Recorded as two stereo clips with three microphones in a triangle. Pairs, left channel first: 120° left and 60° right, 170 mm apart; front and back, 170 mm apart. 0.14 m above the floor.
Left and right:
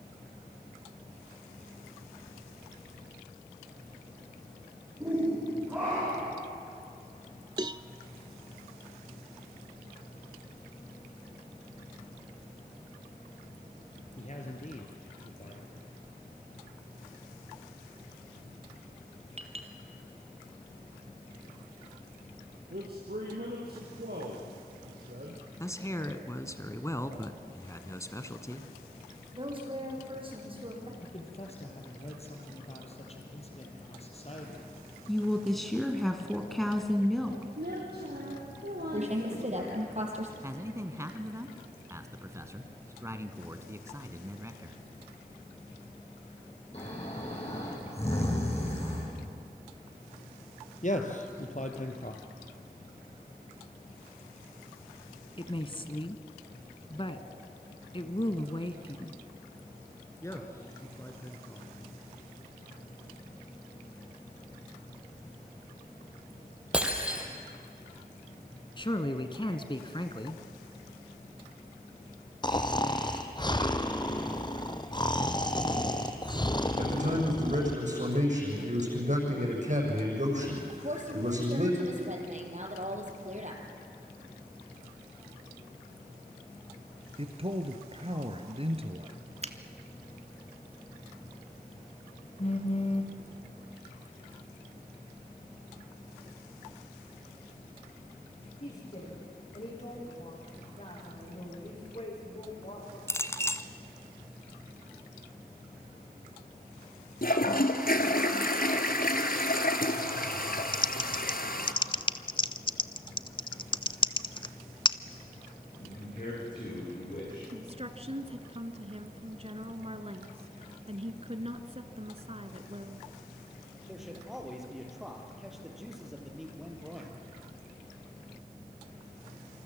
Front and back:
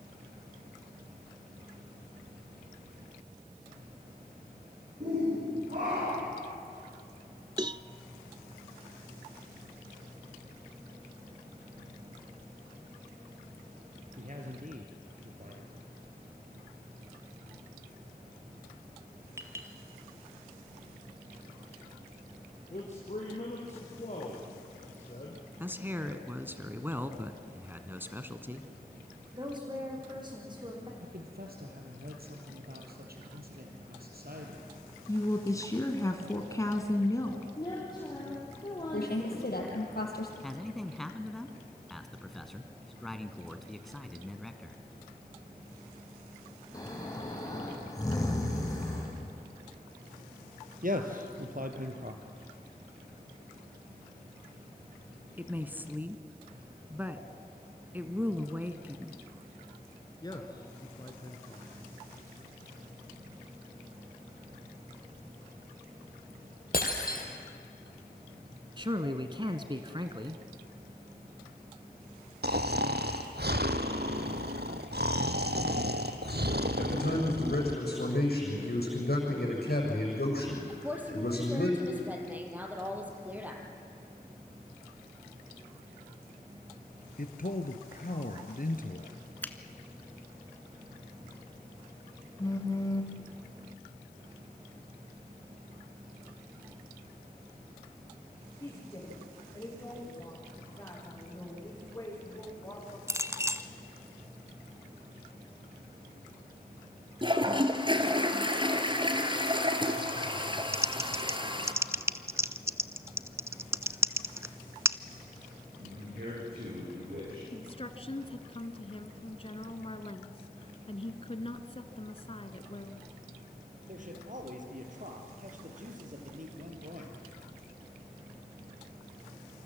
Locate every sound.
5.0 s a shout: 135° right, 9 m; by 6.4 s 145° right, 9.5 m
7.6 s a cowbell: 120° right, 0.6 m
14.2 s a man speaking: 155° left, 2.5 m
19.4 s a clink: 110° right, 2 m
22.7 s a man speaking: 45° right, 4.5 m
25.6 s a man speaking: 135° left, 1.3 m
29.3 s a woman speaking: 115° right, 7 m
31.0 s a woman speaking: 170° left, 3.5 m
35.1 s a woman speaking: 35° left, 1.5 m
37.6 s a woman speaking: 65° right, 5 m
38.9 s a woman speaking: 15° right, 5.5 m
40.4 s a man speaking: 85° right, 1.4 m
46.7 s snoring: 70° left, 8 m
50.8 s a man speaking: 155° left, 2.5 m
55.4 s a woman speaking: 110° left, 1.4 m
60.2 s a man speaking: 55° left, 2.0 m
66.7 s breaking glass: 25° left, 3.5 m
68.8 s a man speaking: 150° left, 1.2 m
72.4 s snoring: 175° right, 1.4 m
76.8 s a man speaking: 15° right, 7 m
80.7 s a woman speaking: 100° right, 4 m
87.2 s a man speaking: 10° right, 1.9 m
89.4 s a finger snap: 75° right, 1.2 m
92.4 s a phone buzzing: 70° left, 2.5 m
98.6 s a woman speaking: 75° left, 9.5 m
103.1 s a clink: 155° left, 0.9 m
107.2 s a toilet flushing: 125° left, 1.6 m
110.7 s typing on a keyboard: 125° left, 0.5 m
115.8 s a man speaking: 160° left, 9.5 m
117.5 s a woman speaking: 30° right, 1.5 m
123.9 s a man speaking: 145° right, 4 m